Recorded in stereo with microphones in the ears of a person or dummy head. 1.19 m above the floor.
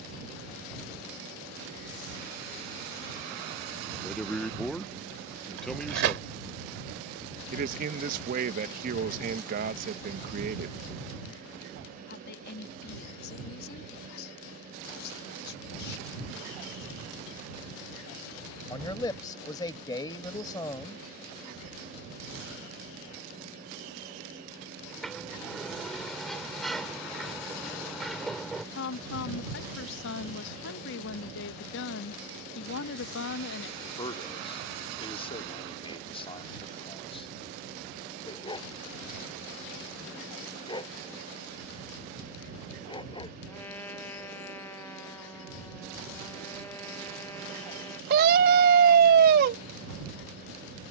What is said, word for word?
Whatever you report, tell me yourself. It is in this way that heroes and gods have been created. Have they any fears of losing? On her lips was a gay little song. Tom Tom the Piper's son was hungry when the day begun. He wanted a bun and it... Birdos. It is said that he made the sign to the horse.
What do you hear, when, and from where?
3.9 s a man speaking: 5° right (ahead or behind)
5.6 s tearing paper: 55° right (ahead or behind)
7.5 s a man speaking: 55° right (ahead or behind)
12.1 s a woman speaking: 45° left (ahead or behind)
18.7 s a man speaking: 15° left (ahead or behind)
24.9 s a sliding door: 10° left (ahead or behind)
28.8 s a woman speaking: 75° left (ahead or behind)
33.8 s a man speaking: 35° left (ahead or behind)
38.2 s a dog barking: 35° left (ahead or behind)
43.5 s a trumpet: 5° left (ahead or behind)
48.1 s a scream: 60° right (ahead or behind)